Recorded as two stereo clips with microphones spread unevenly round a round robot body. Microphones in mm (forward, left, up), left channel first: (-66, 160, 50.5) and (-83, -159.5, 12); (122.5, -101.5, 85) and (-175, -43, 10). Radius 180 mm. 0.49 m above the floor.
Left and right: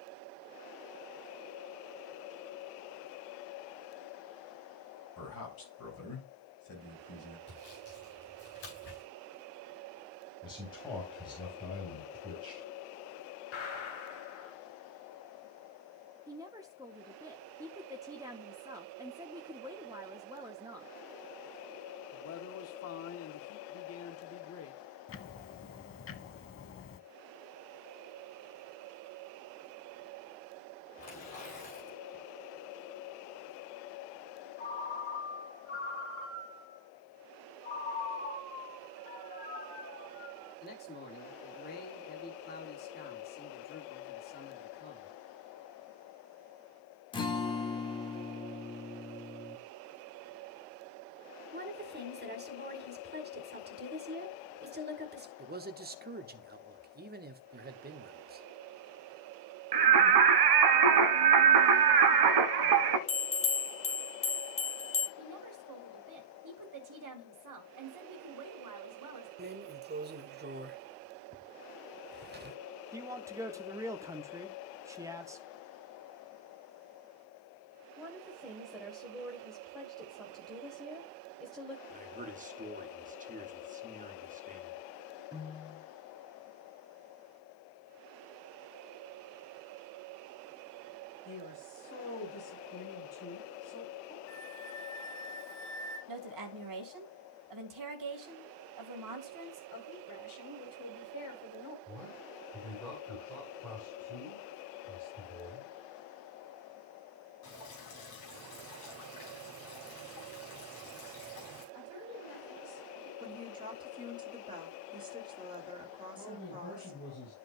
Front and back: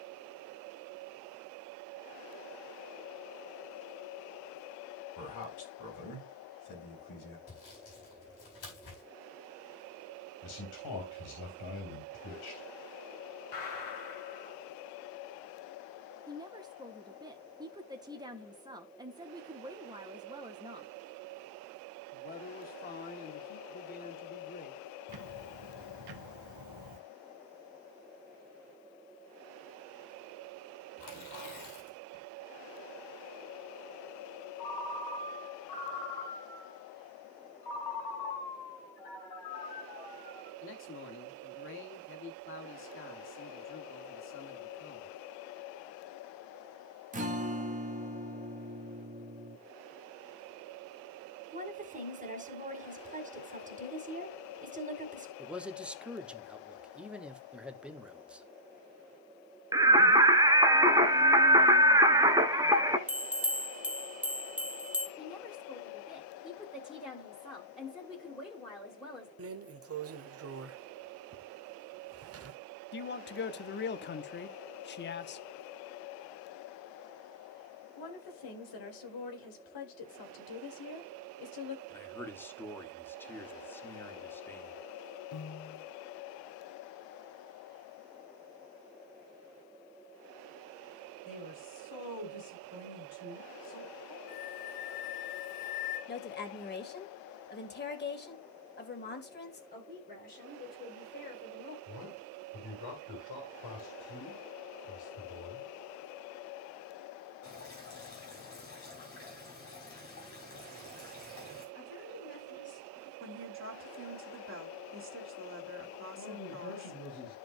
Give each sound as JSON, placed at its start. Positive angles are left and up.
{"t": 5.2, "sound": "a man speaking", "azimuth_deg": 30, "distance_m": 4.5}
{"t": 7.5, "sound": "sawing", "azimuth_deg": 25, "distance_m": 4.5}
{"t": 10.4, "sound": "a man speaking", "azimuth_deg": 5, "distance_m": 4.0}
{"t": 13.5, "sound": "a gunshot", "azimuth_deg": 30, "distance_m": 2.0}
{"t": 16.3, "sound": "a woman speaking", "azimuth_deg": -150, "distance_m": 0.9}
{"t": 22.1, "sound": "a man speaking", "azimuth_deg": 55, "distance_m": 0.9}
{"t": 25.1, "sound": "ticking", "azimuth_deg": 135, "distance_m": 0.8}
{"t": 31.0, "sound": "tearing paper", "azimuth_deg": 15, "distance_m": 4.0}
{"t": 34.6, "sound": "a ringtone", "azimuth_deg": 20, "distance_m": 3.5}
{"t": 40.6, "sound": "a man speaking", "azimuth_deg": 35, "distance_m": 1.4}
{"t": 47.1, "sound": "a guitar", "azimuth_deg": 165, "distance_m": 1.3}
{"t": 51.5, "sound": "a woman speaking", "azimuth_deg": -140, "distance_m": 2.5}
{"t": 55.4, "sound": "a man speaking", "azimuth_deg": -125, "distance_m": 1.0}
{"t": 59.7, "sound": "singing", "azimuth_deg": -110, "distance_m": 1.0}
{"t": 63.1, "sound": "a bell", "azimuth_deg": 140, "distance_m": 1.4}
{"t": 65.2, "sound": "a woman speaking", "azimuth_deg": -95, "distance_m": 2.0}
{"t": 69.4, "sound": "a drawer", "azimuth_deg": -150, "distance_m": 0.7}
{"t": 72.9, "sound": "a man speaking", "azimuth_deg": -50, "distance_m": 0.7}
{"t": 78.0, "sound": "a woman speaking", "azimuth_deg": -5, "distance_m": 2.0}
{"t": 81.9, "sound": "a man speaking", "azimuth_deg": -110, "distance_m": 1.4}
{"t": 85.3, "sound": "a piano", "azimuth_deg": -10, "distance_m": 0.8}
{"t": 91.2, "sound": "a woman speaking", "azimuth_deg": 20, "distance_m": 4.0}
{"t": 94.3, "sound": "a flute", "azimuth_deg": 40, "distance_m": 4.5}
{"t": 96.1, "sound": "a woman speaking", "azimuth_deg": -70, "distance_m": 2.5}
{"t": 99.7, "sound": "a woman speaking", "azimuth_deg": 60, "distance_m": 3.5}
{"t": 101.9, "sound": "a man speaking", "azimuth_deg": 0, "distance_m": 3.0}
{"t": 107.4, "sound": "dripping", "azimuth_deg": 45, "distance_m": 4.0}
{"t": 111.7, "sound": "a woman speaking", "azimuth_deg": 50, "distance_m": 6.0}
{"t": 113.2, "sound": "a woman speaking", "azimuth_deg": -165, "distance_m": 2.0}
{"t": 116.2, "sound": "a man speaking", "azimuth_deg": 35, "distance_m": 5.0}